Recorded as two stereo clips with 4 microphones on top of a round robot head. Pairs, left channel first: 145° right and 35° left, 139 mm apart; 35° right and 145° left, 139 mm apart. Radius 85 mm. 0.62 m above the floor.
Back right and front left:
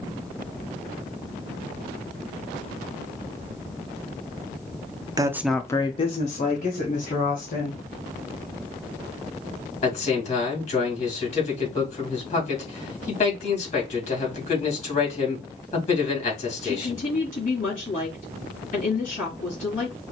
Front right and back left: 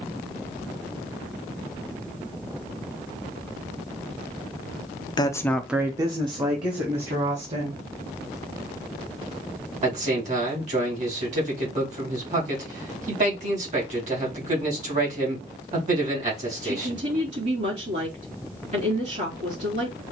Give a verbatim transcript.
That's not very businesslike, is it, Mister Austin? At the same time, drawing his certificate book from his pocket, he begged the inspector to have the goodness to write him a bit of an attestation. She continued to be much liked, and in the shop was delightful.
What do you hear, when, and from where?
5.2 s a woman speaking: 5° right, 0.7 m; by 7.8 s 170° right, 2.5 m
9.8 s a man speaking: 175° left, 2.5 m
16.6 s a woman speaking: straight behind, 3.5 m